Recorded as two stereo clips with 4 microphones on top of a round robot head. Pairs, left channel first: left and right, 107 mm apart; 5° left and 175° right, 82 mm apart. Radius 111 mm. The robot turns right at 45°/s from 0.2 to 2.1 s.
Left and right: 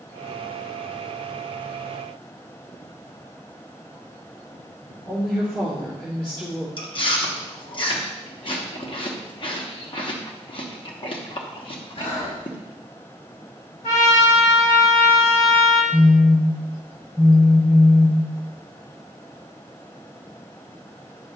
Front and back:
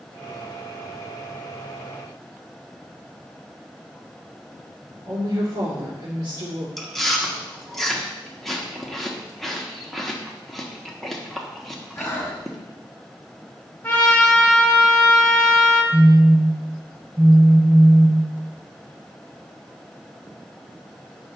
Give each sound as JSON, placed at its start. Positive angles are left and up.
{"t": 5.0, "sound": "a woman speaking", "azimuth_deg": 160, "distance_m": 2.0}
{"t": 6.8, "sound": "chewing", "azimuth_deg": 95, "distance_m": 1.4}
{"t": 11.9, "sound": "breathing", "azimuth_deg": 70, "distance_m": 2.5}
{"t": 13.8, "sound": "a trumpet", "azimuth_deg": 80, "distance_m": 2.5}
{"t": 15.9, "sound": "a phone buzzing", "azimuth_deg": 155, "distance_m": 1.0}